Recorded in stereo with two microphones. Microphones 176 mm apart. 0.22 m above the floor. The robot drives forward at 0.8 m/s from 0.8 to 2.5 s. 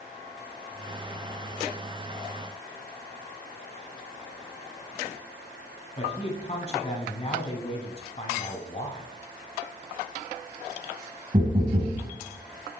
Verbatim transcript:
But he had punctured them, and now they waited to find out why.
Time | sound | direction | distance
6.0 | a man speaking | 35° left (ahead or behind) | 1.4 m
11.3 | knocking | 50° right (ahead or behind) | 1.7 m